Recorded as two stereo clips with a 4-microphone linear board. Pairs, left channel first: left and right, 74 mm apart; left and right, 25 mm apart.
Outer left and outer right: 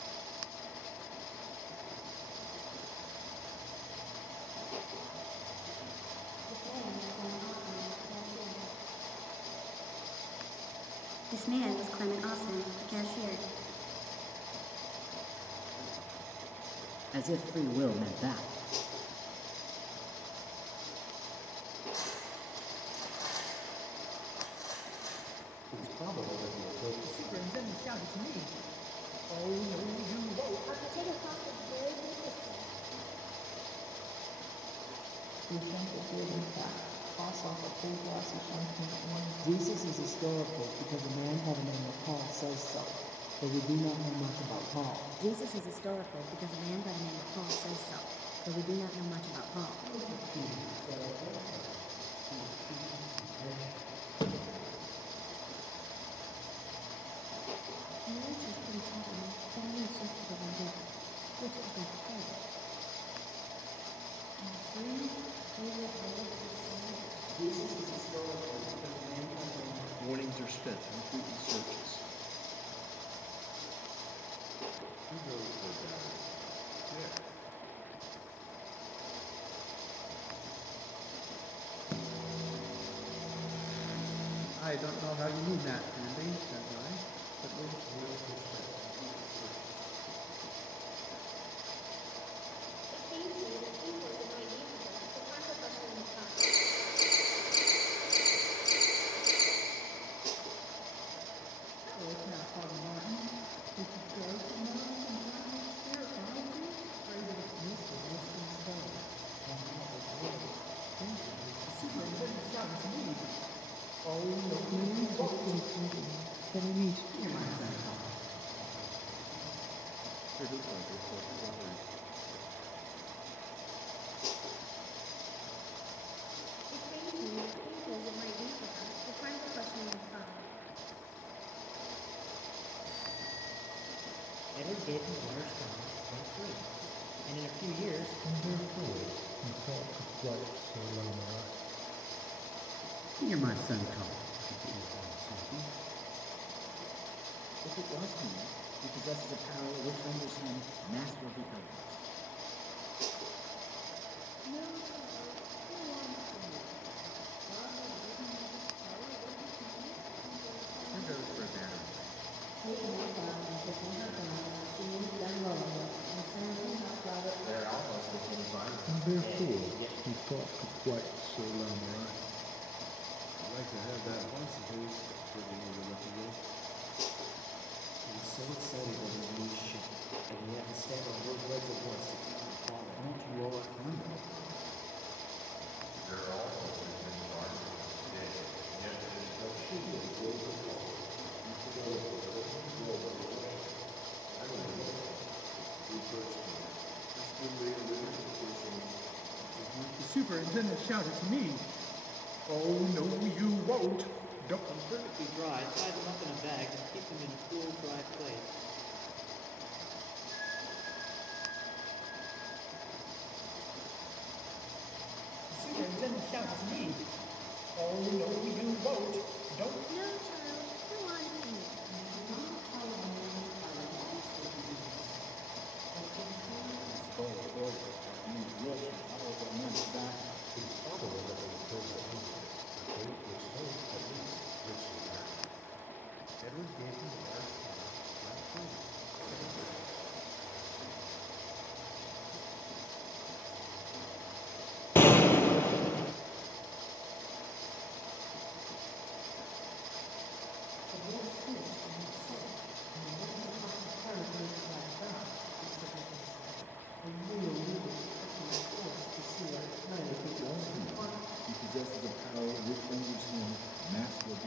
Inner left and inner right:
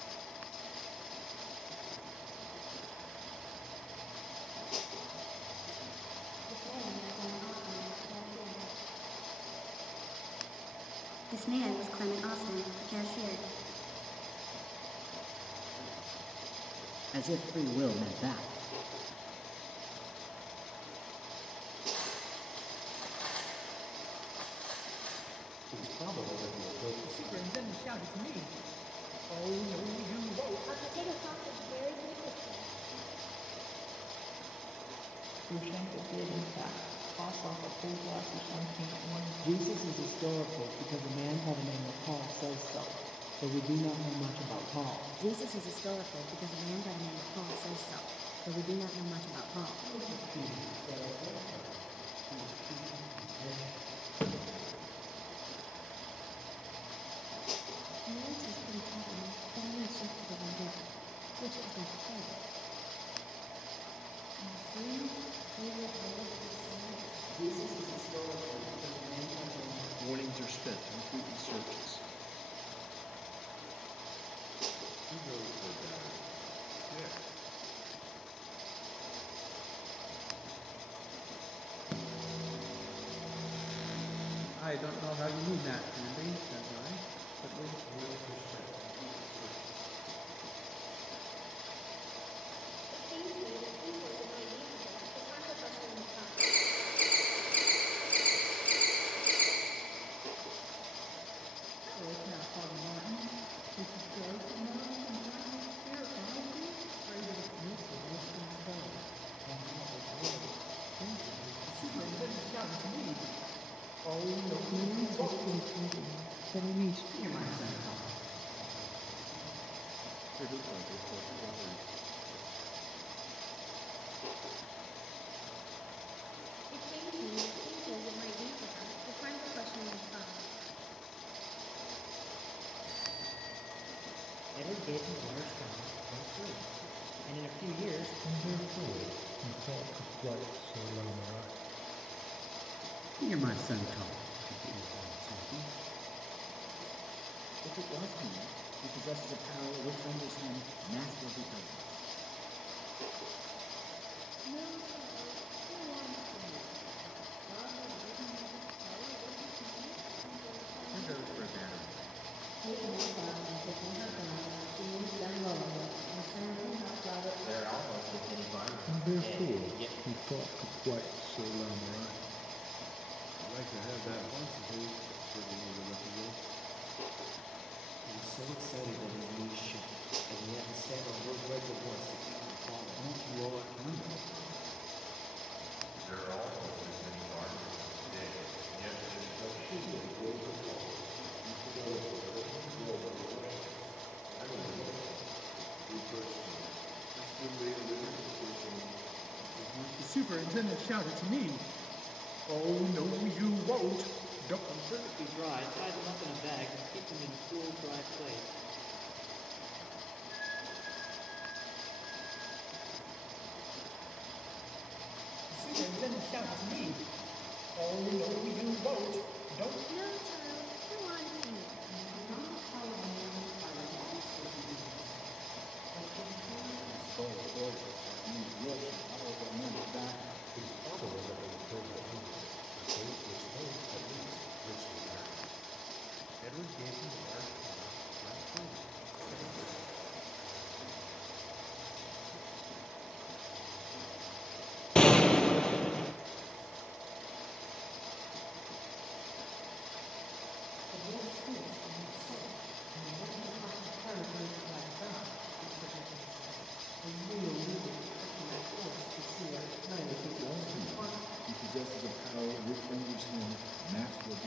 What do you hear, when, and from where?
6.5 s a woman speaking: 45° left (ahead or behind), 4.5 m
11.3 s a woman speaking: 5° right (ahead or behind), 1.8 m
17.1 s a man speaking: 15° right (ahead or behind), 1.1 m
21.9 s cutlery clinking: 50° left (ahead or behind), 2.5 m
25.7 s a man speaking: 45° left (ahead or behind), 4 m
27.0 s a woman speaking: 35° left (ahead or behind), 1.9 m
30.7 s a woman speaking: 45° left (ahead or behind), 2.5 m
35.5 s a woman speaking: 60° left (ahead or behind), 3 m
39.4 s a woman speaking: 55° left (ahead or behind), 2 m
45.2 s a woman speaking: 10° left (ahead or behind), 1.3 m
49.8 s a man speaking: 60° left (ahead or behind), 7.5 m
54.2 s a thud: 90° left, 2.0 m
58.1 s a woman speaking: 25° left (ahead or behind), 1.7 m
64.4 s a woman speaking: 10° left (ahead or behind), 4.5 m
67.3 s a woman speaking: centre (ahead or behind), 7.5 m
70.0 s a man speaking: 15° left (ahead or behind), 1.8 m
75.1 s a man speaking: 40° left (ahead or behind), 2.5 m
81.9 s a microwave: 30° left (ahead or behind), 1.6 m
84.6 s a man speaking: 20° left (ahead or behind), 1.4 m
87.9 s a man speaking: 75° left (ahead or behind), 8 m
92.9 s a woman speaking: 5° left (ahead or behind), 4 m
96.4 s an alarm: 65° left (ahead or behind), 3.5 m
101.8 s a woman speaking: 35° left (ahead or behind), 2.5 m
107.6 s a woman speaking: 45° left (ahead or behind), 3 m
111.7 s a woman speaking: 45° left (ahead or behind), 4 m
114.7 s a woman speaking: 25° left (ahead or behind), 1.5 m
117.1 s a man speaking: 60° left (ahead or behind), 8.5 m
120.4 s a man speaking: 20° left (ahead or behind), 1.8 m
126.7 s a woman speaking: 25° left (ahead or behind), 2.5 m
132.8 s a bicycle bell: 60° left (ahead or behind), 7 m
134.6 s a man speaking: 10° right (ahead or behind), 3.5 m
138.2 s a man speaking: 30° right (ahead or behind), 1.5 m
143.2 s a man speaking: 20° right (ahead or behind), 1.3 m
147.6 s a man speaking: 5° left (ahead or behind), 1.4 m
154.4 s a woman speaking: 50° left (ahead or behind), 2.5 m
160.9 s a man speaking: 15° left (ahead or behind), 1.8 m
162.6 s a woman speaking: 35° left (ahead or behind), 5 m
167.4 s a man speaking: 40° left (ahead or behind), 4 m
168.9 s a man speaking: 15° left (ahead or behind), 1.2 m
173.4 s a man speaking: 40° left (ahead or behind), 1.5 m
178.1 s a man speaking: 35° left (ahead or behind), 3 m
183.0 s a man speaking: 35° left (ahead or behind), 2.5 m
186.0 s a man speaking: 50° left (ahead or behind), 8 m
189.4 s a man speaking: 30° left (ahead or behind), 8 m
195.9 s a man speaking: 55° left (ahead or behind), 5.5 m
200.0 s a woman speaking: 20° right (ahead or behind), 1.1 m
204.7 s a man speaking: 15° right (ahead or behind), 2.5 m
210.3 s a flute: 40° left (ahead or behind), 9 m
215.5 s a woman speaking: 5° right (ahead or behind), 2.5 m
219.9 s a woman speaking: 10° left (ahead or behind), 1.1 m
221.9 s a woman speaking: 80° left, 9 m
226.9 s a man speaking: 25° left (ahead or behind), 3.5 m
230.6 s a man speaking: 10° left (ahead or behind), 4.5 m
236.4 s a man speaking: 50° left (ahead or behind), 1.8 m
239.1 s a splash: 20° left (ahead or behind), 6 m
244.9 s a gunshot: 35° left (ahead or behind), 0.6 m
250.9 s a woman speaking: 75° left (ahead or behind), 8 m
253.8 s a woman speaking: 70° left (ahead or behind), 7 m
260.1 s a man speaking: 25° left (ahead or behind), 2 m